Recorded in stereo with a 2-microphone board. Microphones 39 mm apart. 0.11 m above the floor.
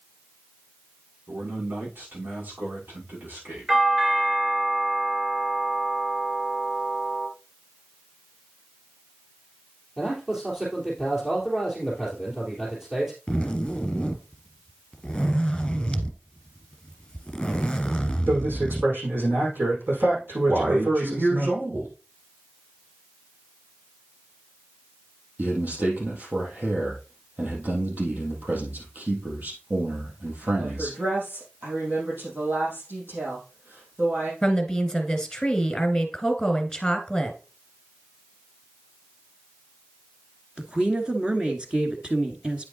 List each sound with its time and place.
1.3 s a man speaking: 65° right (ahead or behind), 7 m
3.7 s a doorbell: 15° right (ahead or behind), 2.5 m
10.0 s a man speaking: 20° right (ahead or behind), 3 m
13.3 s a zipper: 25° left (ahead or behind), 1.1 m
18.3 s a man speaking: 75° right (ahead or behind), 6 m
20.5 s a man speaking: 70° right (ahead or behind), 5.5 m
25.4 s a man speaking: 55° right (ahead or behind), 3.5 m
30.6 s a woman speaking: 70° right (ahead or behind), 4.5 m
34.4 s a woman speaking: 15° left (ahead or behind), 1.3 m
40.6 s a woman speaking: 25° right (ahead or behind), 1.1 m